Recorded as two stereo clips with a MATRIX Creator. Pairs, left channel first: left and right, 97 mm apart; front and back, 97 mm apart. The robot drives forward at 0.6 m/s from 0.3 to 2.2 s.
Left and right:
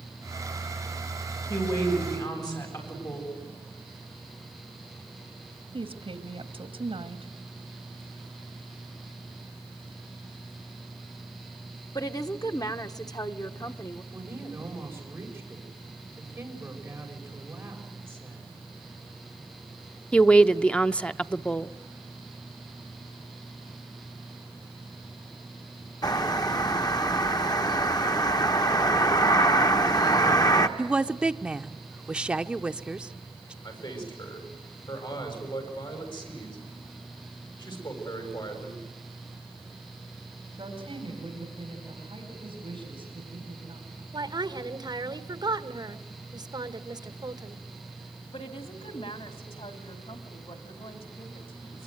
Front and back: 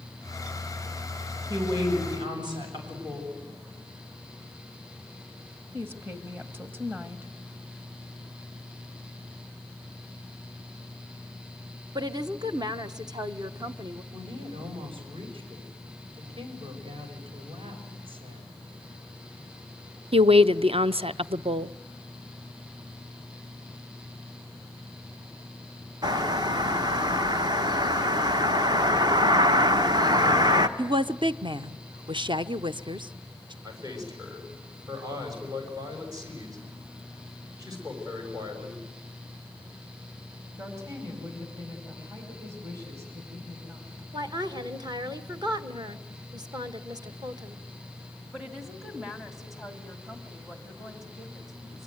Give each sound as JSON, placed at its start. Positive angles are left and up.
{"t": 1.5, "sound": "a woman speaking", "azimuth_deg": 135, "distance_m": 7.5}
{"t": 5.7, "sound": "a woman speaking", "azimuth_deg": -110, "distance_m": 1.6}
{"t": 11.9, "sound": "a woman speaking", "azimuth_deg": 135, "distance_m": 1.1}
{"t": 14.1, "sound": "a woman speaking", "azimuth_deg": -160, "distance_m": 5.5}
{"t": 20.1, "sound": "a woman speaking", "azimuth_deg": 165, "distance_m": 0.6}
{"t": 26.0, "sound": "a bird", "azimuth_deg": 135, "distance_m": 1.3}
{"t": 30.8, "sound": "a woman speaking", "azimuth_deg": -170, "distance_m": 0.8}
{"t": 33.6, "sound": "a man speaking", "azimuth_deg": 130, "distance_m": 6.5}
{"t": 40.6, "sound": "a woman speaking", "azimuth_deg": -120, "distance_m": 5.0}
{"t": 44.1, "sound": "a woman speaking", "azimuth_deg": -135, "distance_m": 1.4}
{"t": 48.3, "sound": "a woman speaking", "azimuth_deg": 95, "distance_m": 2.5}